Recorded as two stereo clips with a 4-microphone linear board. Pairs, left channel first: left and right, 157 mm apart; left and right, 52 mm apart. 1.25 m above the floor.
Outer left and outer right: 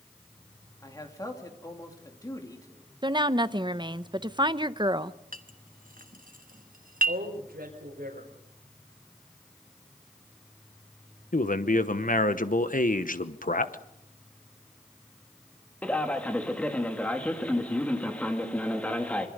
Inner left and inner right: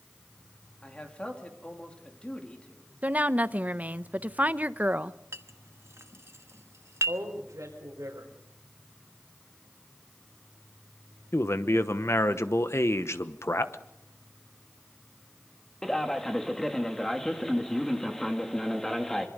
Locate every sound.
0.8 s a man speaking: 20° left (ahead or behind), 3 m
3.0 s a woman speaking: 30° right (ahead or behind), 0.7 m
5.3 s a clink: 60° right (ahead or behind), 1.2 m
7.1 s a man speaking: 75° right (ahead or behind), 4 m
11.3 s a man speaking: 60° left (ahead or behind), 1.1 m
15.8 s a man speaking: 10° left (ahead or behind), 2.5 m